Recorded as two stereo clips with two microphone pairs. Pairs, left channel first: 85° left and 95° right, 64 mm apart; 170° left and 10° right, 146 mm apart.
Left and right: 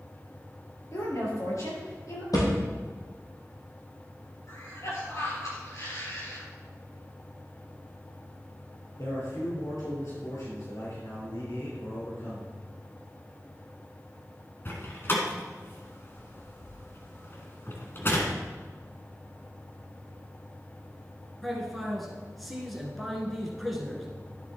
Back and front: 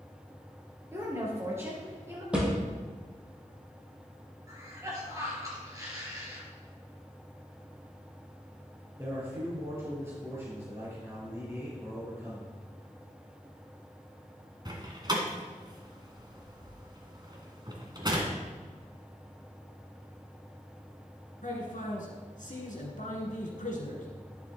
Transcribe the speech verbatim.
You have no fortune. You There are few mortal misfortunes that I can now alleviate or overcome. Private Files, seize and bind these prisoners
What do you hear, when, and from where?
0.9 s a woman speaking: 60° left, 4 m
2.3 s a thud: 75° left, 3.5 m
4.5 s a cough: 55° left, 4 m
9.0 s a man speaking: 60° left, 4.5 m
14.7 s a door slam: 45° left, 1.6 m
21.4 s a man speaking: 175° left, 2.5 m